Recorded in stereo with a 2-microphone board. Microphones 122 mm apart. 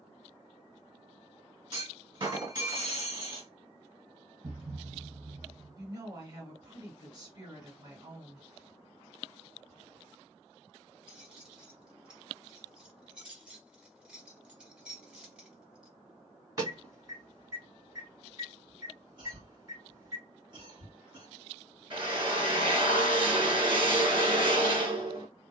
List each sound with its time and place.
1.7 s a clunk: 40° right (ahead or behind), 1.8 m
4.4 s a thud: 70° right (ahead or behind), 1.2 m
5.8 s a woman speaking: 30° right (ahead or behind), 1.9 m
11.1 s keys jangling: 10° right (ahead or behind), 0.8 m
16.6 s an alarm: 30° right (ahead or behind), 2.0 m
19.2 s a cough: 45° right (ahead or behind), 1.9 m
21.9 s a drill: 45° right (ahead or behind), 0.8 m